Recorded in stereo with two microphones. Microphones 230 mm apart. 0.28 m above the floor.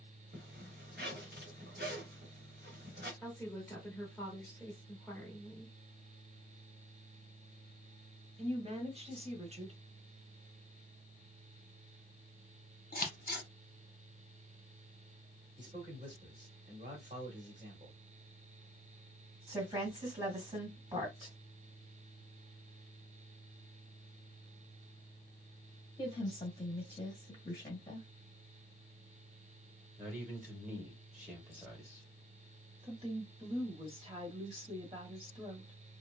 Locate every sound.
0.3 s a zipper: 45° right (ahead or behind), 1.2 m
3.2 s a woman speaking: centre (ahead or behind), 1.6 m
8.4 s a woman speaking: 25° right (ahead or behind), 1.0 m
12.9 s scissors: 40° left (ahead or behind), 0.9 m
15.6 s a man speaking: 30° right (ahead or behind), 1.6 m
19.5 s a woman speaking: 10° right (ahead or behind), 2.0 m
26.0 s a woman speaking: 25° left (ahead or behind), 1.2 m
30.0 s a man speaking: 5° right (ahead or behind), 1.8 m
32.8 s a woman speaking: 25° right (ahead or behind), 1.0 m